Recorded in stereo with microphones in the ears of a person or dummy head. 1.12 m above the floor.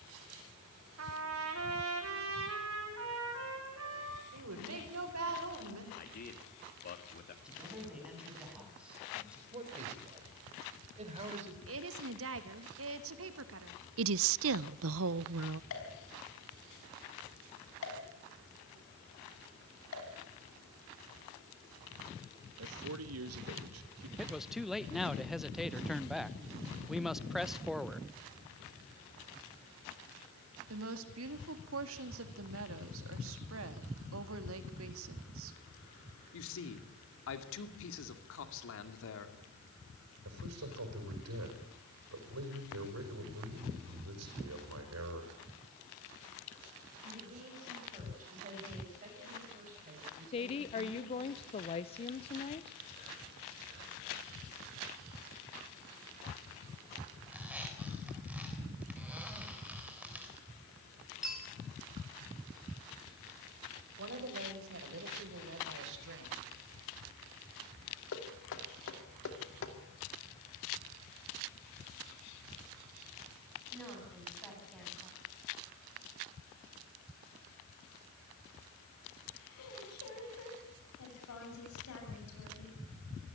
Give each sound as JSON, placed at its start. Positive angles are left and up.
{"t": 1.0, "sound": "a trumpet", "side_deg": -70, "distance_m": 3.0}
{"t": 4.3, "sound": "a woman speaking", "side_deg": -70, "distance_m": 5.0}
{"t": 6.0, "sound": "a man speaking", "side_deg": 50, "distance_m": 1.8}
{"t": 7.4, "sound": "a man speaking", "side_deg": 0, "distance_m": 7.5}
{"t": 9.5, "sound": "a man speaking", "side_deg": -35, "distance_m": 4.0}
{"t": 11.7, "sound": "a woman speaking", "side_deg": -65, "distance_m": 1.6}
{"t": 14.0, "sound": "a woman speaking", "side_deg": -70, "distance_m": 0.6}
{"t": 15.7, "sound": "a pop", "side_deg": 75, "distance_m": 5.0}
{"t": 22.6, "sound": "a man speaking", "side_deg": -80, "distance_m": 1.1}
{"t": 24.2, "sound": "a man speaking", "side_deg": 0, "distance_m": 0.7}
{"t": 30.7, "sound": "a woman speaking", "side_deg": -70, "distance_m": 2.0}
{"t": 36.3, "sound": "a man speaking", "side_deg": 75, "distance_m": 2.0}
{"t": 40.2, "sound": "a man speaking", "side_deg": -75, "distance_m": 5.5}
{"t": 47.0, "sound": "a woman speaking", "side_deg": -45, "distance_m": 5.5}
{"t": 50.3, "sound": "a woman speaking", "side_deg": 30, "distance_m": 0.8}
{"t": 57.3, "sound": "a squeak", "side_deg": -5, "distance_m": 4.0}
{"t": 61.2, "sound": "a bell", "side_deg": 0, "distance_m": 7.5}
{"t": 64.0, "sound": "a woman speaking", "side_deg": -65, "distance_m": 4.5}
{"t": 68.1, "sound": "knocking", "side_deg": 65, "distance_m": 2.5}
{"t": 73.7, "sound": "a woman speaking", "side_deg": 10, "distance_m": 9.0}
{"t": 79.6, "sound": "a woman speaking", "side_deg": 85, "distance_m": 7.5}